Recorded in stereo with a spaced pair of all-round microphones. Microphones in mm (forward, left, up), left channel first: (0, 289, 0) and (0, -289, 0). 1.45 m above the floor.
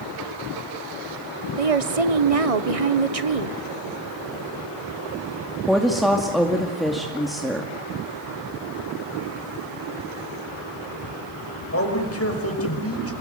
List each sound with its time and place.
1.6 s a woman speaking: 70° right (ahead or behind), 1.3 m
5.7 s a woman speaking: centre (ahead or behind), 2.5 m
11.7 s a man speaking: 25° left (ahead or behind), 6 m